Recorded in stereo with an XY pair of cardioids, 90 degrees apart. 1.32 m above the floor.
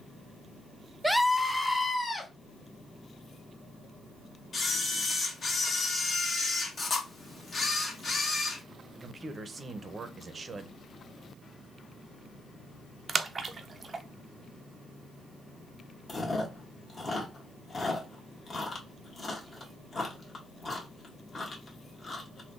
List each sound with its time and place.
1.0 s a scream: 5° right, 0.6 m; by 2.3 s 20° left, 1.5 m
4.5 s a camera shutter: 50° left, 1.4 m
8.9 s a man speaking: 40° right, 0.7 m
13.1 s a splash: 40° right, 0.5 m
16.1 s chewing: 35° left, 1.3 m